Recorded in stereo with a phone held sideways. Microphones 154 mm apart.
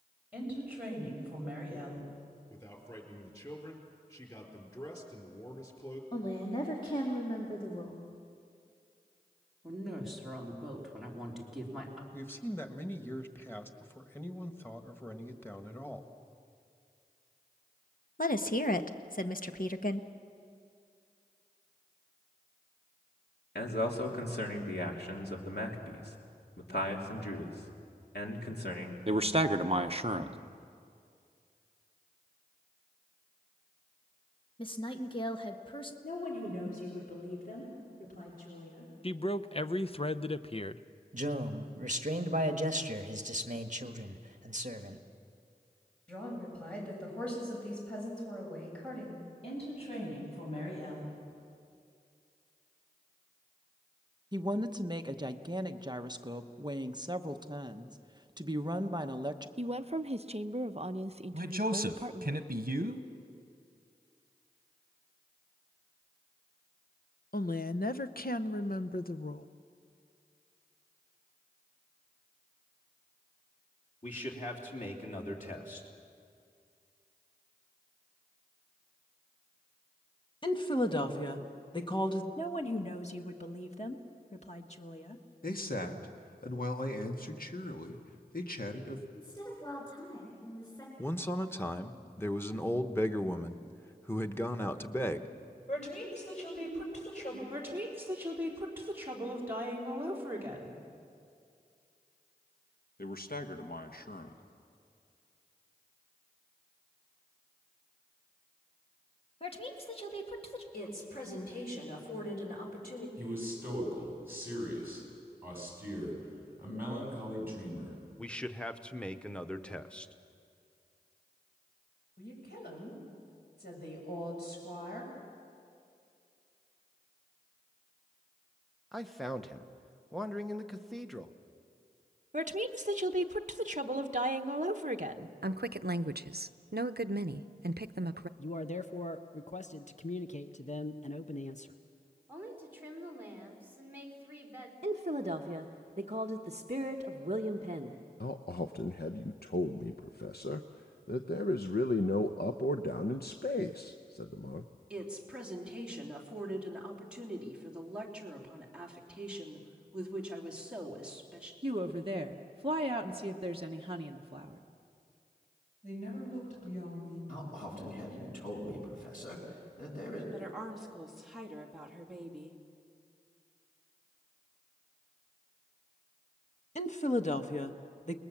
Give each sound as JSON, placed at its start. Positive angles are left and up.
{"t": 0.3, "sound": "a woman speaking", "side_deg": -10, "distance_m": 7.0}
{"t": 2.5, "sound": "a man speaking", "side_deg": 25, "distance_m": 4.0}
{"t": 6.1, "sound": "a woman speaking", "side_deg": 30, "distance_m": 2.5}
{"t": 9.6, "sound": "a woman speaking", "side_deg": 0, "distance_m": 3.5}
{"t": 12.1, "sound": "a man speaking", "side_deg": 15, "distance_m": 1.5}
{"t": 18.2, "sound": "a woman speaking", "side_deg": 60, "distance_m": 1.1}
{"t": 23.6, "sound": "a man speaking", "side_deg": 85, "distance_m": 3.0}
{"t": 29.1, "sound": "a man speaking", "side_deg": -35, "distance_m": 1.0}
{"t": 34.6, "sound": "a woman speaking", "side_deg": 30, "distance_m": 1.3}
{"t": 36.0, "sound": "a woman speaking", "side_deg": 60, "distance_m": 4.0}
{"t": 39.0, "sound": "a man speaking", "side_deg": 35, "distance_m": 0.6}
{"t": 41.1, "sound": "a man speaking", "side_deg": -50, "distance_m": 1.4}
{"t": 46.1, "sound": "a woman speaking", "side_deg": 5, "distance_m": 8.0}
{"t": 49.4, "sound": "a woman speaking", "side_deg": 40, "distance_m": 10.0}
{"t": 54.3, "sound": "a woman speaking", "side_deg": -25, "distance_m": 0.9}
{"t": 59.6, "sound": "a woman speaking", "side_deg": -40, "distance_m": 0.7}
{"t": 61.3, "sound": "a man speaking", "side_deg": -60, "distance_m": 1.1}
{"t": 67.3, "sound": "a woman speaking", "side_deg": 65, "distance_m": 0.8}
{"t": 74.0, "sound": "a man speaking", "side_deg": 55, "distance_m": 3.0}
{"t": 80.4, "sound": "a woman speaking", "side_deg": 30, "distance_m": 1.6}
{"t": 82.4, "sound": "a woman speaking", "side_deg": 45, "distance_m": 1.5}
{"t": 85.4, "sound": "a man speaking", "side_deg": 65, "distance_m": 1.8}
{"t": 89.2, "sound": "a woman speaking", "side_deg": 25, "distance_m": 4.0}
{"t": 91.0, "sound": "a man speaking", "side_deg": 15, "distance_m": 1.0}
{"t": 95.7, "sound": "a woman speaking", "side_deg": 45, "distance_m": 7.0}
{"t": 97.5, "sound": "a woman speaking", "side_deg": -15, "distance_m": 4.0}
{"t": 103.0, "sound": "a man speaking", "side_deg": 65, "distance_m": 1.5}
{"t": 109.4, "sound": "a woman speaking", "side_deg": 35, "distance_m": 2.5}
{"t": 110.7, "sound": "a woman speaking", "side_deg": 70, "distance_m": 4.0}
{"t": 113.2, "sound": "a man speaking", "side_deg": -15, "distance_m": 7.5}
{"t": 118.2, "sound": "a man speaking", "side_deg": 5, "distance_m": 0.9}
{"t": 122.2, "sound": "a woman speaking", "side_deg": 85, "distance_m": 7.0}
{"t": 128.9, "sound": "a man speaking", "side_deg": 0, "distance_m": 1.1}
{"t": 132.3, "sound": "a woman speaking", "side_deg": -50, "distance_m": 1.0}
{"t": 135.4, "sound": "a woman speaking", "side_deg": -75, "distance_m": 0.6}
{"t": 138.4, "sound": "a man speaking", "side_deg": 45, "distance_m": 0.7}
{"t": 142.3, "sound": "a woman speaking", "side_deg": -10, "distance_m": 4.0}
{"t": 144.8, "sound": "a woman speaking", "side_deg": -45, "distance_m": 1.0}
{"t": 148.2, "sound": "a man speaking", "side_deg": 75, "distance_m": 0.7}
{"t": 154.9, "sound": "a woman speaking", "side_deg": -5, "distance_m": 3.5}
{"t": 161.6, "sound": "a woman speaking", "side_deg": -35, "distance_m": 1.0}
{"t": 165.8, "sound": "a woman speaking", "side_deg": 45, "distance_m": 8.0}
{"t": 167.3, "sound": "a man speaking", "side_deg": 60, "distance_m": 7.5}
{"t": 170.3, "sound": "a woman speaking", "side_deg": 0, "distance_m": 2.5}
{"t": 176.8, "sound": "a woman speaking", "side_deg": 45, "distance_m": 1.1}